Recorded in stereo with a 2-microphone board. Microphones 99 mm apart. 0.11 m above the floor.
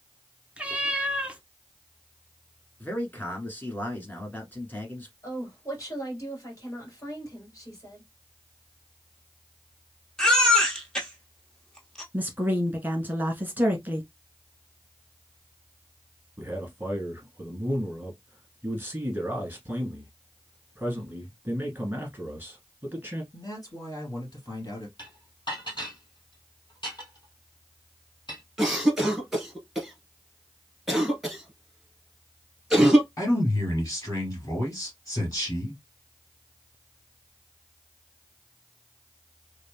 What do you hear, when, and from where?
0.6 s a cat meowing: 10° right (ahead or behind), 0.5 m
2.8 s a man speaking: 20° left (ahead or behind), 1.1 m
5.2 s a woman speaking: 35° left (ahead or behind), 2.5 m
10.2 s a baby crying: 10° left (ahead or behind), 1.1 m
12.1 s a woman speaking: 20° right (ahead or behind), 1.1 m
16.4 s a man speaking: 20° right (ahead or behind), 1.4 m
23.3 s a man speaking: 40° left (ahead or behind), 2.5 m
25.0 s dishes clattering: 50° left (ahead or behind), 2 m
28.6 s a cough: 5° right (ahead or behind), 1.4 m
33.2 s a man speaking: 35° left (ahead or behind), 2.5 m